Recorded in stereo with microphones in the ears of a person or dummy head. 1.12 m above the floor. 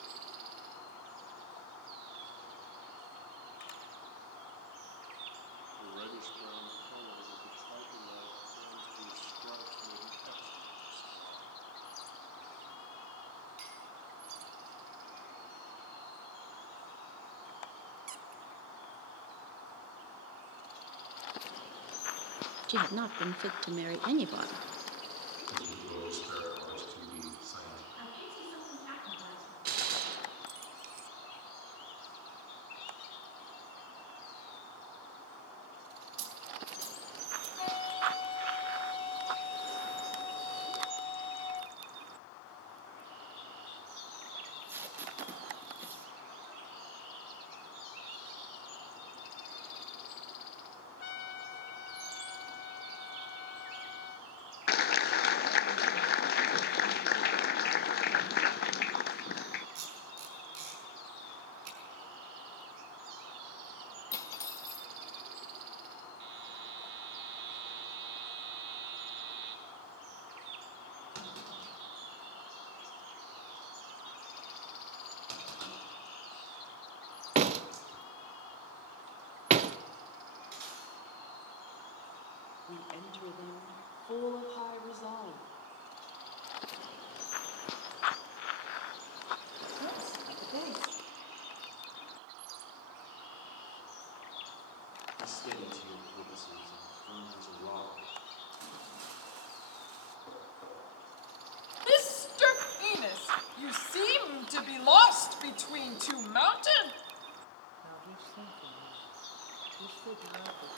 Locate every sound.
3.6 s a camera shutter: 55° left (ahead or behind), 3 m
5.8 s a man speaking: 80° right, 2.5 m
13.6 s a clink: 45° right (ahead or behind), 8 m
18.1 s a squeak: 45° right (ahead or behind), 0.5 m
22.7 s a woman speaking: 40° right (ahead or behind), 0.6 m
25.5 s a man speaking: 90° right, 8.5 m
27.9 s a woman speaking: 40° right (ahead or behind), 8.5 m
29.6 s a gunshot: 35° right (ahead or behind), 0.9 m
36.2 s a dropped coin: 75° right (ahead or behind), 4.5 m
37.6 s a flute: 15° left (ahead or behind), 0.6 m
44.4 s tape being pulled: 5° right (ahead or behind), 2 m
51.0 s a trumpet: 45° left (ahead or behind), 0.6 m
54.7 s a clap: 40° left (ahead or behind), 0.5 m
59.8 s tape being pulled: 75° right (ahead or behind), 6 m
64.1 s cutlery clinking: 20° left (ahead or behind), 0.7 m
66.2 s a buzzer: 50° right (ahead or behind), 1.5 m
71.2 s a clunk: 65° right (ahead or behind), 4.5 m
77.3 s a door slam: 30° right (ahead or behind), 0.6 m
80.5 s breaking glass: 50° right (ahead or behind), 7.5 m
82.7 s a woman speaking: 30° left (ahead or behind), 1.8 m
89.6 s a woman speaking: 75° right (ahead or behind), 2.5 m
95.2 s a man speaking: 75° left (ahead or behind), 4 m
98.5 s a splash: 75° right (ahead or behind), 1.7 m
100.3 s tapping: 15° left (ahead or behind), 6.5 m
101.9 s a shout: 65° left (ahead or behind), 0.9 m
107.8 s a man speaking: 85° right, 1.1 m